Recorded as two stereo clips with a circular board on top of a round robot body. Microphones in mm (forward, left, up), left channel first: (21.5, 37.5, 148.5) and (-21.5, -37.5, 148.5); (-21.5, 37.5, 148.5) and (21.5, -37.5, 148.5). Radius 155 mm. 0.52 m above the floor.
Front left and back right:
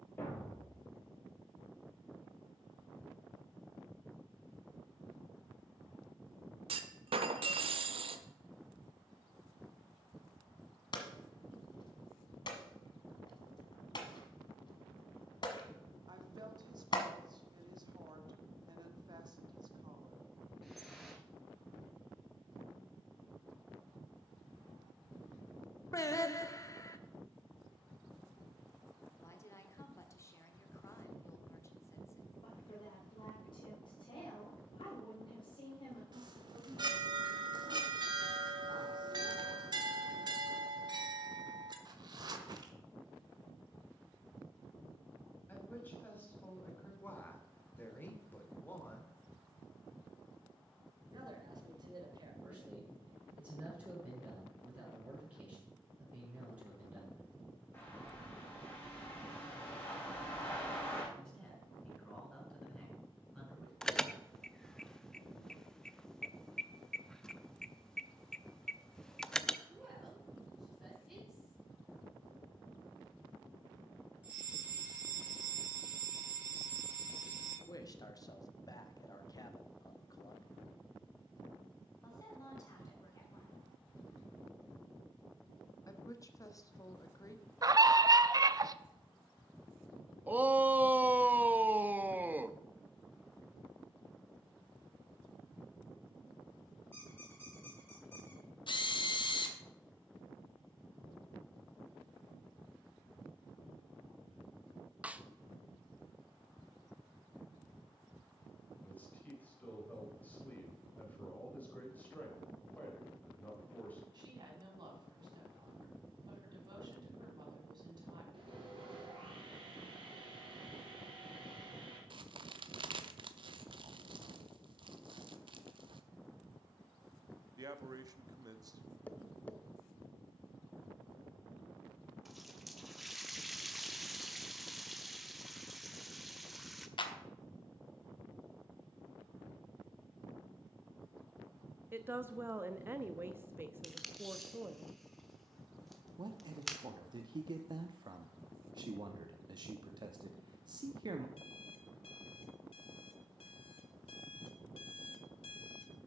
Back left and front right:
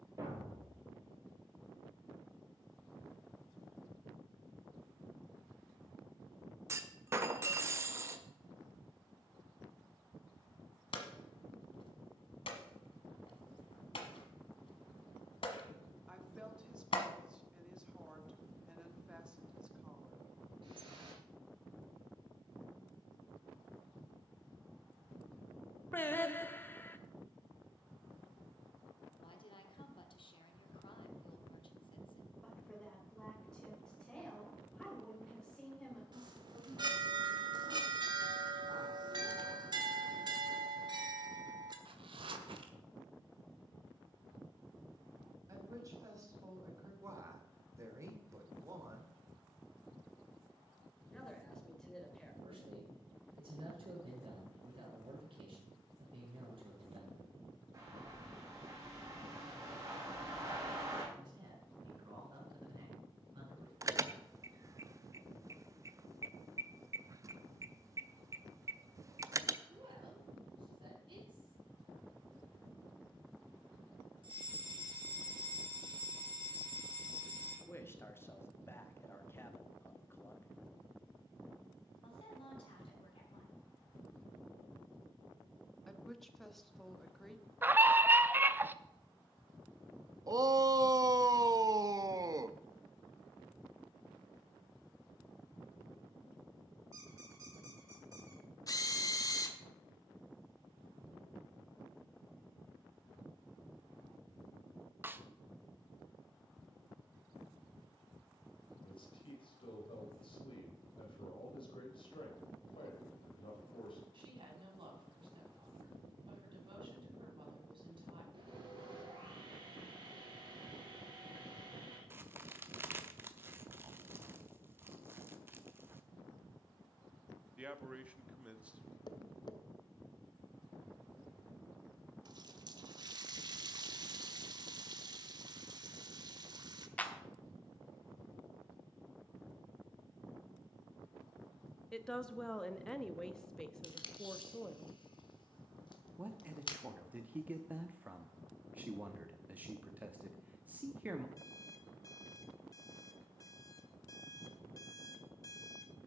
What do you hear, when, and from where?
0.2 s a thud: 5° right, 3.5 m
6.7 s a clunk: 120° right, 0.9 m
10.9 s hammering: 100° left, 1.3 m
16.1 s a woman speaking: 135° right, 1.9 m
20.6 s dripping: 30° right, 2.5 m
25.9 s singing: 70° left, 1.1 m
29.2 s a woman speaking: 115° left, 1.7 m
32.4 s a woman speaking: 35° left, 3 m
36.1 s a chime: 90° right, 1.6 m
41.9 s a zipper: 80° right, 1.2 m
45.5 s a woman speaking: 5° right, 5 m
47.0 s a man speaking: 5° right, 2.5 m
51.1 s a man speaking: 155° right, 2.5 m
52.4 s a man speaking: 45° right, 6 m
57.7 s a bird: 5° right, 5.5 m
61.1 s a man speaking: 20° right, 6.5 m
63.8 s an alarm: 20° right, 0.8 m
69.7 s a woman speaking: 35° right, 5.5 m
74.2 s a fire alarm: 45° right, 5 m
77.7 s a man speaking: 70° left, 1.7 m
82.0 s a woman speaking: 110° left, 6.5 m
85.9 s a woman speaking: 35° left, 1.4 m
87.6 s a scream: 115° right, 0.8 m
90.3 s a shout: 55° right, 0.8 m
96.9 s a squeak: 5° right, 6 m
98.7 s a drill: 75° left, 1.4 m
105.0 s a snare drum: 70° right, 0.9 m
108.8 s a man speaking: 130° left, 4 m
114.1 s a woman speaking: 85° right, 4.5 m
118.3 s sawing: 90° right, 3.5 m
122.1 s a crack: 120° right, 0.8 m
127.6 s a man speaking: 130° right, 1.1 m
129.1 s tapping: 130° left, 0.7 m
132.2 s a running tap: 30° right, 1.0 m
137.0 s a clap: 50° left, 1.2 m
141.9 s a woman speaking: 160° right, 0.8 m
143.8 s tape being pulled: 150° left, 1.2 m
146.2 s a man speaking: 125° right, 0.9 m
151.4 s an alarm clock: 70° left, 0.8 m